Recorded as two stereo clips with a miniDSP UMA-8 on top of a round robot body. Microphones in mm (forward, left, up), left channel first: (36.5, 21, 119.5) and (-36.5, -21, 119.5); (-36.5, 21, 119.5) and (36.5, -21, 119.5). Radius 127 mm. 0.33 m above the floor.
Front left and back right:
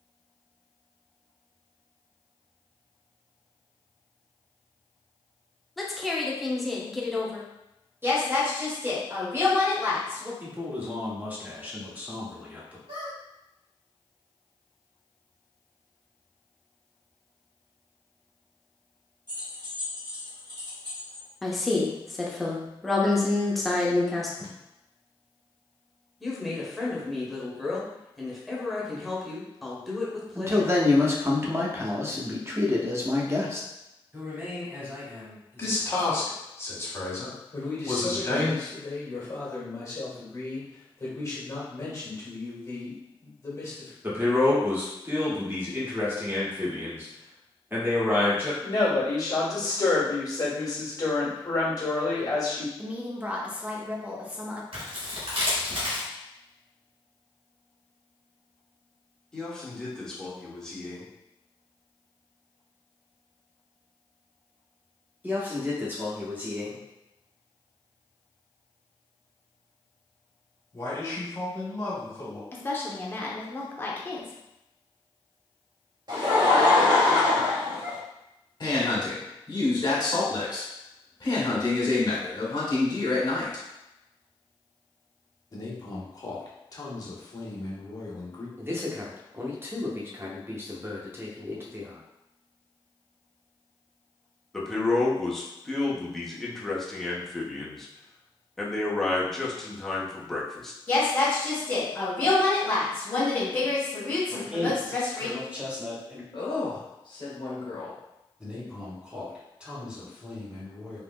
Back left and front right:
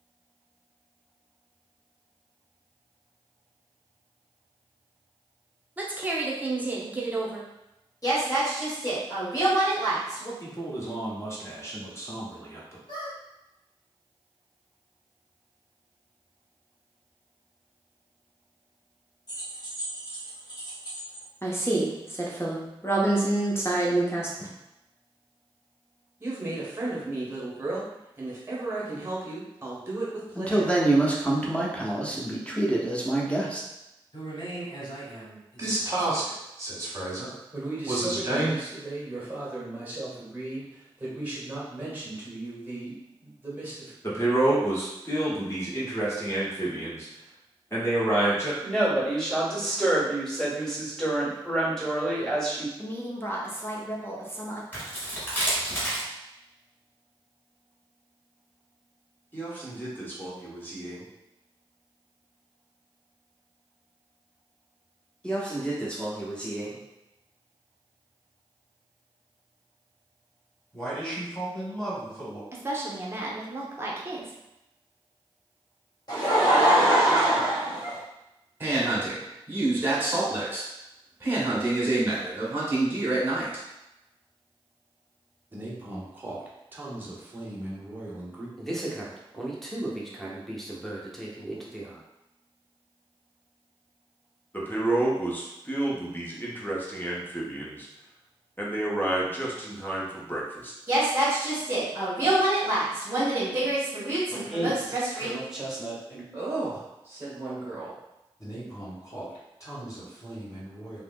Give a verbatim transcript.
Let's carry the things in and get it over. Yes, that's just it. A real one at last. Fluffy pulled his long mustache and looked somberly at them. I see, said Phil. Robinson sighed and cast. You've made a friend of me, little girl, and if ever I can help you, I'll do it with pleasure. Until then, you must come to my palace and be treated as my guest. To remain as I am. This task, says Fraser, when we discussed yesterday, your father and myself agreed that we should not mention to you the the mystery. The pirogue was filled with these interesting amphibians, and they arrived just... Nobody shall disturb you, said Missus Durrant peremptorily as she... The meeting brought a slight ripple of some... Un- He often did this while he was eating. He often did this while he was eating. Why does she fall in love with a look? Especially a man with a look like his. Panhunting, used at Salt Licks. Panhunting is a method of hunting deer at night. The napalm pot, tons of flame and royal ingredients. In this account, only two of each kind of beast or bird are taken into the ark. The pirogue was filled with these interesting amphibians, and they arrived just in time for breakfast. Yes, that's just it. A real one at last. One that invigorates the roots and promotes restoration. Chestnut and... Oh, said one girl. The napalm pot, tons of flame and royal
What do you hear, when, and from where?
5.8 s a woman speaking: 60° right, 0.9 m
8.0 s a woman speaking: 160° left, 1.6 m
10.4 s a man speaking: 155° left, 1.3 m
12.9 s a squeak: 175° right, 1.3 m
19.3 s keys jangling: 175° right, 1.9 m
21.4 s a woman speaking: 120° left, 0.9 m
24.4 s tape being pulled: 155° right, 0.7 m
26.2 s a woman speaking: 60° right, 0.9 m
30.4 s a man speaking: 150° right, 0.9 m
34.1 s a man speaking: 150° left, 1.4 m
35.6 s a man speaking: straight ahead, 1.5 m
37.5 s a man speaking: 25° left, 1.7 m
44.0 s a man speaking: 175° left, 1.5 m
48.6 s a woman speaking: 65° left, 1.5 m
52.8 s a woman speaking: 155° left, 0.9 m
54.7 s tearing paper: 145° right, 1.6 m
59.3 s a man speaking: 105° left, 1.3 m
65.2 s a man speaking: 150° right, 0.9 m
70.7 s a man speaking: 70° left, 1.9 m
72.5 s a woman speaking: 5° right, 0.9 m
76.1 s laughter: 175° right, 1.9 m
78.6 s a man speaking: 30° left, 1.6 m
85.5 s a man speaking: 30° left, 1.1 m
88.6 s a man speaking: 125° right, 0.9 m
94.5 s a man speaking: 110° left, 0.9 m
100.9 s a woman speaking: 5° right, 1.5 m
104.3 s a man speaking: 105° right, 1.1 m
106.3 s a woman speaking: 25° left, 1.5 m
108.4 s a man speaking: 140° left, 1.8 m